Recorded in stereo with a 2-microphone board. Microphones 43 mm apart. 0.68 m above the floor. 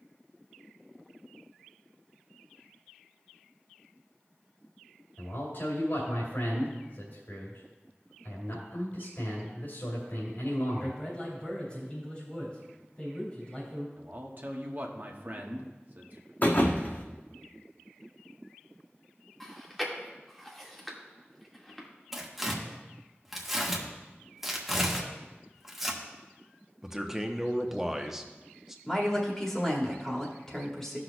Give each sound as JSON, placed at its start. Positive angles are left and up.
{"t": 5.2, "sound": "a man speaking", "side_deg": 50, "distance_m": 2.5}
{"t": 10.8, "sound": "a man speaking", "side_deg": 25, "distance_m": 4.5}
{"t": 14.0, "sound": "a man speaking", "side_deg": -50, "distance_m": 1.0}
{"t": 16.4, "sound": "a thud", "side_deg": 40, "distance_m": 1.5}
{"t": 19.4, "sound": "chewing", "side_deg": 5, "distance_m": 1.2}
{"t": 22.1, "sound": "tearing paper", "side_deg": -10, "distance_m": 1.1}
{"t": 26.8, "sound": "a man speaking", "side_deg": -10, "distance_m": 0.7}
{"t": 28.9, "sound": "a woman speaking", "side_deg": 10, "distance_m": 1.6}